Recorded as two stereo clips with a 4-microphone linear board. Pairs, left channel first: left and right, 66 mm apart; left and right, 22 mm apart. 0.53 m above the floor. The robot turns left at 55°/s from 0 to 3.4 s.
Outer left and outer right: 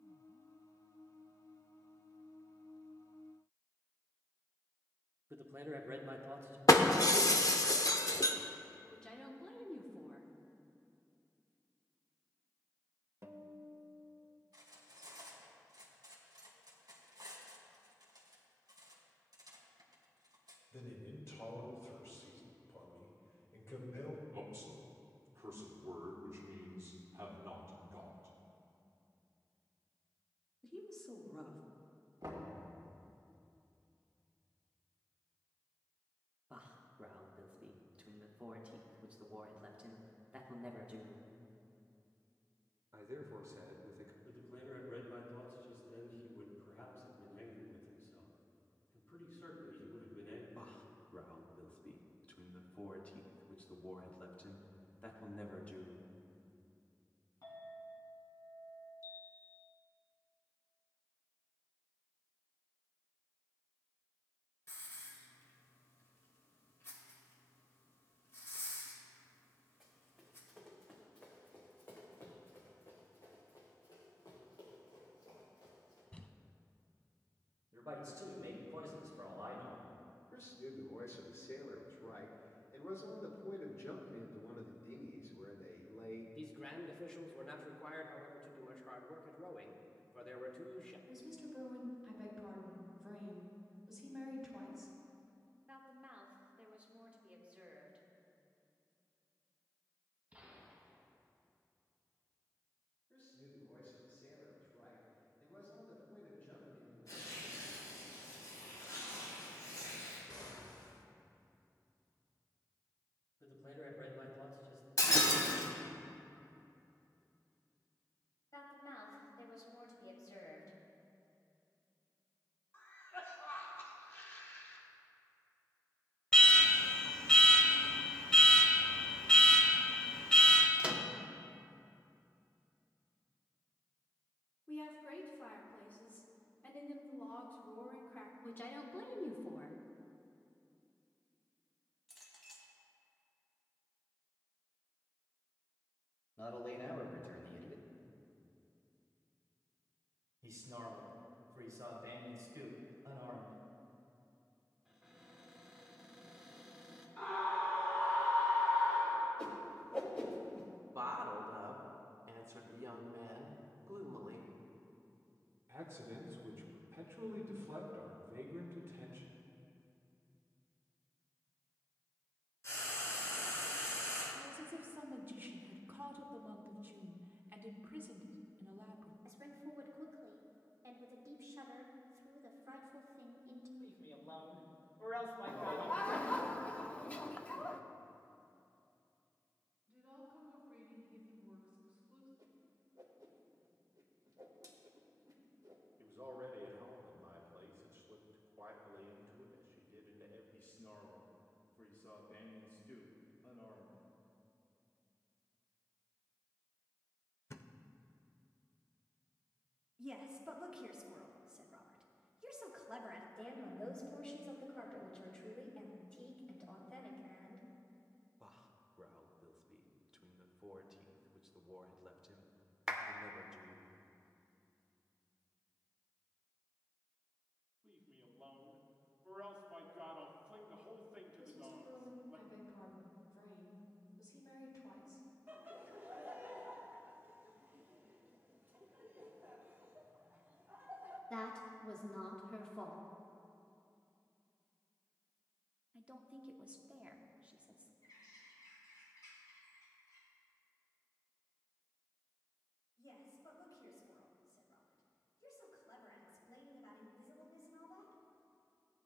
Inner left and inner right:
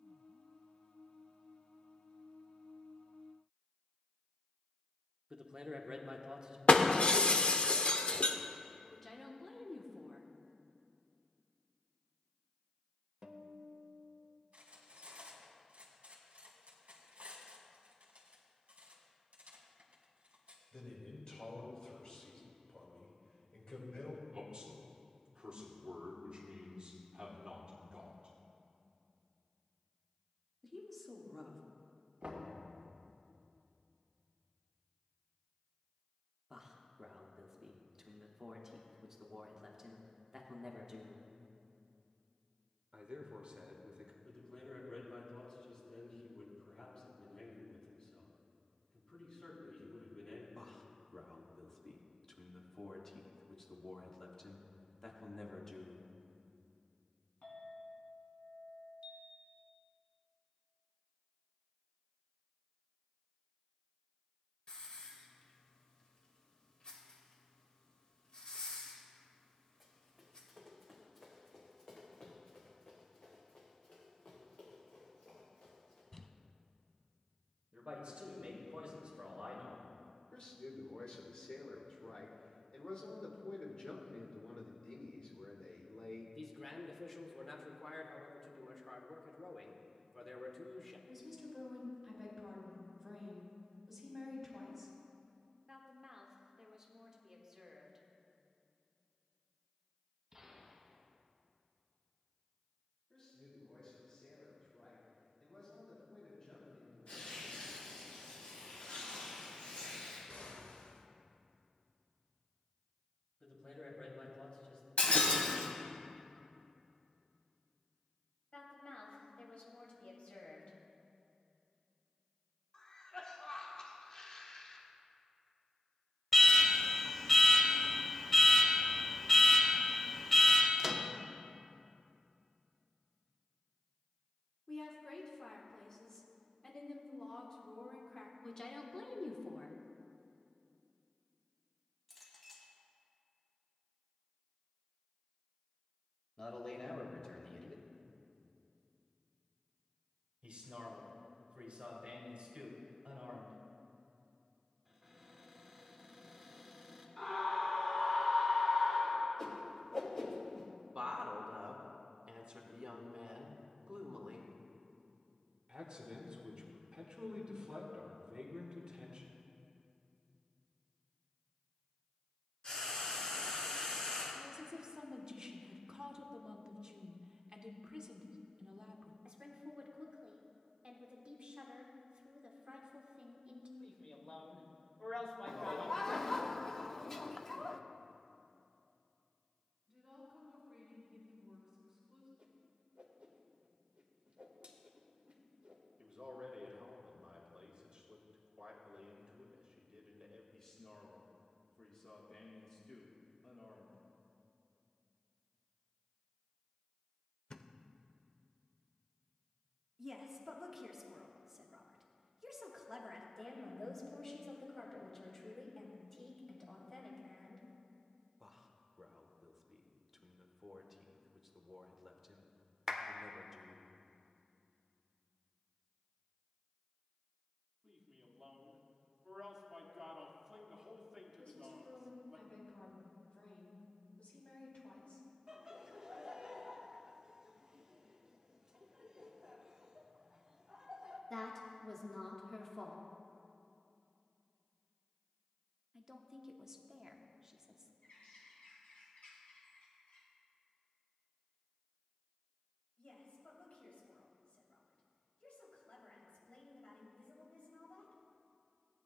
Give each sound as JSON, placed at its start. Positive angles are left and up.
{"t": 5.3, "sound": "a man speaking", "side_deg": -35, "distance_m": 0.9}
{"t": 6.7, "sound": "breaking glass", "side_deg": 60, "distance_m": 0.6}
{"t": 8.9, "sound": "a woman speaking", "side_deg": 15, "distance_m": 1.0}
{"t": 13.2, "sound": "a guitar", "side_deg": -40, "distance_m": 0.8}
{"t": 14.5, "sound": "cutlery clinking", "side_deg": -80, "distance_m": 2.0}
{"t": 20.7, "sound": "a man speaking", "side_deg": 45, "distance_m": 3.5}
{"t": 24.3, "sound": "a man speaking", "side_deg": -45, "distance_m": 1.7}
{"t": 30.6, "sound": "a woman speaking", "side_deg": 5, "distance_m": 1.3}
{"t": 32.2, "sound": "knocking", "side_deg": -70, "distance_m": 2.5}
{"t": 36.5, "sound": "a man speaking", "side_deg": -20, "distance_m": 1.0}
{"t": 42.9, "sound": "a man speaking", "side_deg": -55, "distance_m": 1.4}
{"t": 44.2, "sound": "a man speaking", "side_deg": 35, "distance_m": 3.5}
{"t": 50.5, "sound": "a man speaking", "side_deg": 20, "distance_m": 1.2}
{"t": 57.4, "sound": "a clink", "side_deg": 70, "distance_m": 3.0}
{"t": 59.0, "sound": "a chime", "side_deg": -55, "distance_m": 0.7}
{"t": 64.7, "sound": "a hiss", "side_deg": 45, "distance_m": 1.8}
{"t": 69.8, "sound": "running footsteps", "side_deg": -5, "distance_m": 3.0}
{"t": 76.1, "sound": "crumpling", "side_deg": 20, "distance_m": 0.6}
{"t": 77.7, "sound": "a man speaking", "side_deg": -60, "distance_m": 1.8}
{"t": 80.3, "sound": "a man speaking", "side_deg": 40, "distance_m": 2.0}
{"t": 86.3, "sound": "a man speaking", "side_deg": 10, "distance_m": 1.1}
{"t": 91.1, "sound": "a woman speaking", "side_deg": 0, "distance_m": 3.5}
{"t": 95.7, "sound": "a woman speaking", "side_deg": -20, "distance_m": 1.4}
{"t": 100.3, "sound": "a gunshot", "side_deg": -20, "distance_m": 2.5}
{"t": 103.1, "sound": "a man speaking", "side_deg": 30, "distance_m": 3.0}
{"t": 107.1, "sound": "tearing paper", "side_deg": 60, "distance_m": 4.0}
{"t": 110.3, "sound": "an explosion", "side_deg": 75, "distance_m": 1.1}
{"t": 113.4, "sound": "a man speaking", "side_deg": 55, "distance_m": 2.5}
{"t": 115.0, "sound": "breaking glass", "side_deg": 65, "distance_m": 1.5}
{"t": 118.5, "sound": "a woman speaking", "side_deg": 70, "distance_m": 2.5}
{"t": 122.7, "sound": "a cough", "side_deg": 35, "distance_m": 1.1}
{"t": 126.3, "sound": "an alarm", "side_deg": 15, "distance_m": 0.9}
{"t": 130.8, "sound": "a microwave", "side_deg": -15, "distance_m": 0.8}
{"t": 134.7, "sound": "a woman speaking", "side_deg": 25, "distance_m": 1.1}
{"t": 138.4, "sound": "a woman speaking", "side_deg": 30, "distance_m": 1.1}
{"t": 142.1, "sound": "a clink", "side_deg": 0, "distance_m": 2.5}
{"t": 146.4, "sound": "a man speaking", "side_deg": 35, "distance_m": 1.8}
{"t": 150.4, "sound": "a man speaking", "side_deg": -60, "distance_m": 2.5}
{"t": 154.8, "sound": "a cupboard door", "side_deg": -5, "distance_m": 2.5}
{"t": 157.2, "sound": "a scream", "side_deg": 30, "distance_m": 1.8}
{"t": 159.4, "sound": "a whoosh", "side_deg": 20, "distance_m": 3.5}
{"t": 160.9, "sound": "a woman speaking", "side_deg": -50, "distance_m": 1.5}
{"t": 165.7, "sound": "a man speaking", "side_deg": -45, "distance_m": 2.0}
{"t": 172.6, "sound": "frying", "side_deg": 45, "distance_m": 4.0}
{"t": 174.3, "sound": "a woman speaking", "side_deg": -30, "distance_m": 1.0}
{"t": 179.2, "sound": "a woman speaking", "side_deg": -50, "distance_m": 1.1}
{"t": 183.8, "sound": "a man speaking", "side_deg": 40, "distance_m": 1.8}
{"t": 185.5, "sound": "laughter", "side_deg": 20, "distance_m": 0.6}
{"t": 189.9, "sound": "a woman speaking", "side_deg": -20, "distance_m": 2.0}
{"t": 192.4, "sound": "a whoosh", "side_deg": -60, "distance_m": 1.5}
{"t": 196.0, "sound": "a man speaking", "side_deg": -40, "distance_m": 1.8}
{"t": 200.5, "sound": "a man speaking", "side_deg": 30, "distance_m": 1.2}
{"t": 207.5, "sound": "a thud", "side_deg": 40, "distance_m": 0.5}
{"t": 210.0, "sound": "a woman speaking", "side_deg": -15, "distance_m": 1.1}
{"t": 213.4, "sound": "a woman speaking", "side_deg": 15, "distance_m": 2.5}
{"t": 218.4, "sound": "a man speaking", "side_deg": -10, "distance_m": 1.2}
{"t": 222.9, "sound": "a clap", "side_deg": -15, "distance_m": 1.1}
{"t": 227.8, "sound": "a man speaking", "side_deg": -15, "distance_m": 1.4}
{"t": 231.4, "sound": "a woman speaking", "side_deg": 70, "distance_m": 3.0}
{"t": 235.5, "sound": "laughter", "side_deg": -30, "distance_m": 1.1}
{"t": 241.3, "sound": "a woman speaking", "side_deg": 15, "distance_m": 1.1}
{"t": 245.9, "sound": "a woman speaking", "side_deg": -20, "distance_m": 0.8}
{"t": 248.0, "sound": "a bird", "side_deg": 75, "distance_m": 3.0}
{"t": 253.0, "sound": "a woman speaking", "side_deg": 65, "distance_m": 2.5}